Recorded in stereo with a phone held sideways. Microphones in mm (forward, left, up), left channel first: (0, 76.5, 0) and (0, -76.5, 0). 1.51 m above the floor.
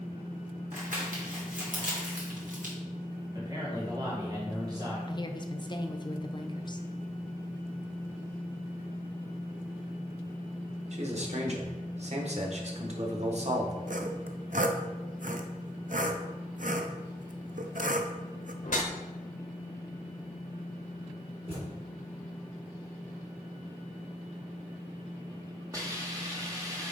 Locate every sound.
0.7 s crumpling: 65° right (ahead or behind), 2 m
3.3 s a man speaking: 30° right (ahead or behind), 1.9 m
5.1 s a woman speaking: 30° left (ahead or behind), 0.6 m
10.9 s a man speaking: 50° right (ahead or behind), 1.3 m
13.9 s sawing: 65° right (ahead or behind), 0.6 m
18.6 s a whoosh: 70° left (ahead or behind), 0.8 m
21.5 s a thud: 40° right (ahead or behind), 2.0 m
25.7 s a hiss: 25° right (ahead or behind), 1.2 m